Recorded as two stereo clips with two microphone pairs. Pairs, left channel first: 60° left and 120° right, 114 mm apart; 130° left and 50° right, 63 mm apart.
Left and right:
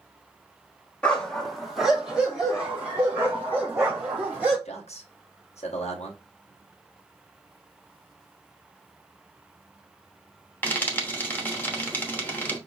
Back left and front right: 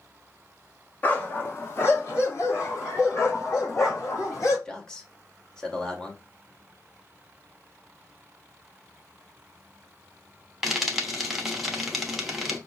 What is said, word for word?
Ducks, said the loud one.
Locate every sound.
1.0 s a dog barking: 130° left, 1.1 m; by 4.5 s 165° left, 3.5 m
4.7 s a man speaking: 55° left, 1.4 m
10.6 s frying: 25° left, 1.1 m